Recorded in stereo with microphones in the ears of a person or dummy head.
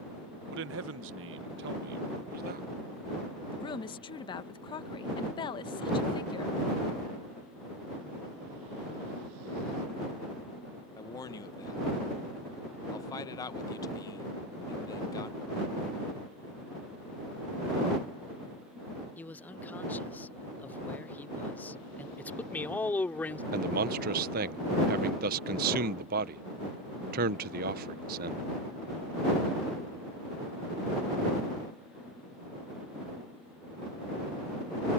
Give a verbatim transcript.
But in heaven's name, tell me, what was that? The room is strewed about with crockery, and Belle is such a figure. I warn you of that. I'll fight it out with you to the end, and then God will. He was unconscious of where he was. And it's put me all over in... And the monstrous thing, having thus consumed the body, turned to the offerings and...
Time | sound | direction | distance
0.5 | a man speaking | 60° right (ahead or behind) | ?
3.5 | a woman speaking | 25° left (ahead or behind) | ?
11.0 | a man speaking | 20° left (ahead or behind) | ?
19.2 | a man speaking | 10° left (ahead or behind) | ?
22.2 | a man speaking | 10° left (ahead or behind) | ?
23.5 | a man speaking | 55° right (ahead or behind) | ?